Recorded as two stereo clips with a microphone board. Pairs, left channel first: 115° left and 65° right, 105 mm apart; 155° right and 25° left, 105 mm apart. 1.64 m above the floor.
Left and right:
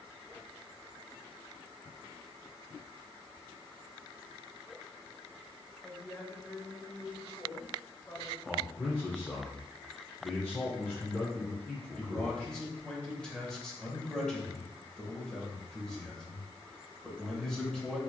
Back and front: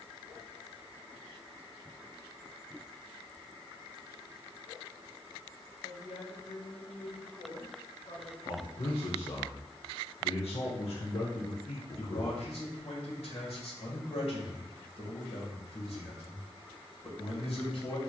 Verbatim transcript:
On Prince's side, the assault was conducted with equal Iraqis appointed tasks ungrudgingly, though without enthusiasm. But when his employer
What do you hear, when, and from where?
5.8 s a woman speaking: straight behind, 1.1 m
8.4 s a man speaking: 175° right, 0.6 m
12.0 s a man speaking: 165° right, 1.5 m